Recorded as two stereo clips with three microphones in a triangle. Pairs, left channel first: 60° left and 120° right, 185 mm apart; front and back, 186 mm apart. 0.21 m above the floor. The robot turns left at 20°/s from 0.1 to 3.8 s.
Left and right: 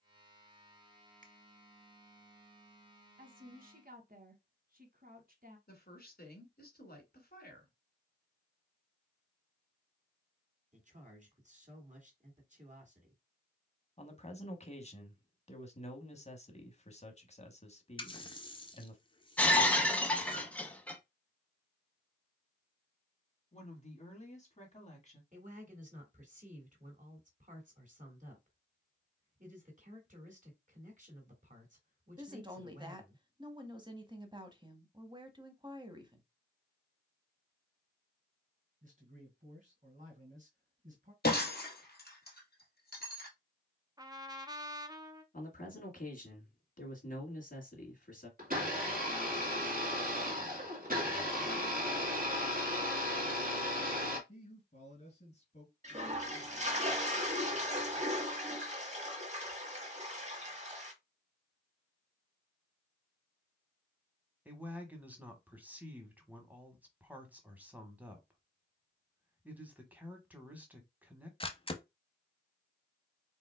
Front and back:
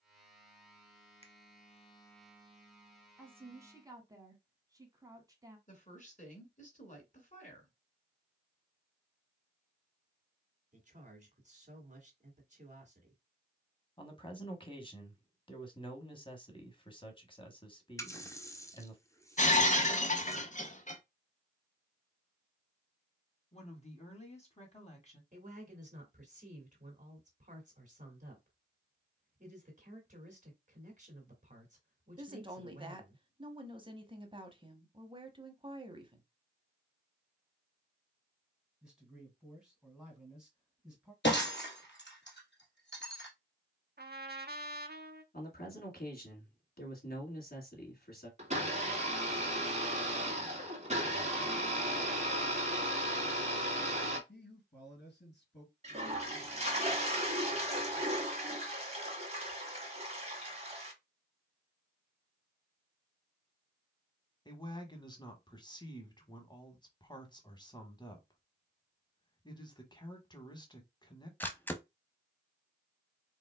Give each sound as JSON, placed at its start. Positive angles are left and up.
{"t": 1.2, "sound": "a finger snap", "azimuth_deg": -135, "distance_m": 1.1}
{"t": 3.2, "sound": "a woman speaking", "azimuth_deg": -105, "distance_m": 1.4}
{"t": 5.7, "sound": "a woman speaking", "azimuth_deg": 40, "distance_m": 2.0}
{"t": 10.7, "sound": "a man speaking", "azimuth_deg": -150, "distance_m": 1.9}
{"t": 14.0, "sound": "a man speaking", "azimuth_deg": 40, "distance_m": 1.2}
{"t": 18.0, "sound": "a running tap", "azimuth_deg": 50, "distance_m": 0.8}
{"t": 19.4, "sound": "breaking glass", "azimuth_deg": -20, "distance_m": 0.9}
{"t": 23.5, "sound": "a woman speaking", "azimuth_deg": 30, "distance_m": 2.0}
{"t": 25.3, "sound": "a man speaking", "azimuth_deg": -150, "distance_m": 2.0}
{"t": 32.2, "sound": "a woman speaking", "azimuth_deg": -155, "distance_m": 1.0}
{"t": 38.8, "sound": "a man speaking", "azimuth_deg": -95, "distance_m": 1.8}
{"t": 41.2, "sound": "breaking glass", "azimuth_deg": 25, "distance_m": 1.9}
{"t": 44.0, "sound": "a trumpet", "azimuth_deg": 175, "distance_m": 0.6}
{"t": 45.3, "sound": "a man speaking", "azimuth_deg": 25, "distance_m": 2.0}
{"t": 48.4, "sound": "a blender", "azimuth_deg": -140, "distance_m": 1.8}
{"t": 54.3, "sound": "a man speaking", "azimuth_deg": 10, "distance_m": 2.5}
{"t": 55.8, "sound": "a toilet flushing", "azimuth_deg": -145, "distance_m": 1.4}
{"t": 64.5, "sound": "a man speaking", "azimuth_deg": -45, "distance_m": 1.3}
{"t": 71.4, "sound": "a camera shutter", "azimuth_deg": 70, "distance_m": 0.8}